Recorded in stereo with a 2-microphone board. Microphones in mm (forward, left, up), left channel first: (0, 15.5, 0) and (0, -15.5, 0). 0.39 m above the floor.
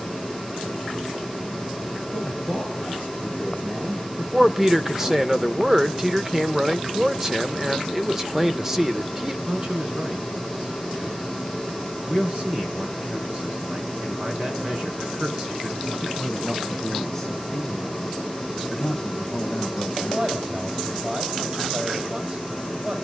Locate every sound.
2.1 s a man speaking: 70° right (ahead or behind), 7 m
4.2 s a man speaking: 15° right (ahead or behind), 0.8 m
9.5 s a man speaking: 35° right (ahead or behind), 3.5 m
16.2 s a man speaking: centre (ahead or behind), 1.7 m
20.1 s a man speaking: 40° right (ahead or behind), 1.8 m